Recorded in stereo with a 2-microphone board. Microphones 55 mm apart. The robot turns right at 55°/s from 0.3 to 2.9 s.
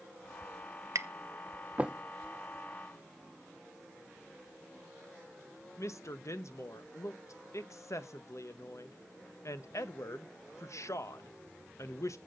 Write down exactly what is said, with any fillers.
Mister Dinsmore looked excessively annoyed, and Edward, pshaw, and wished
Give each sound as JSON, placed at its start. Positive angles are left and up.
{"t": 0.9, "sound": "tapping", "side_deg": -70, "distance_m": 0.9}
{"t": 5.8, "sound": "a woman speaking", "side_deg": 70, "distance_m": 1.2}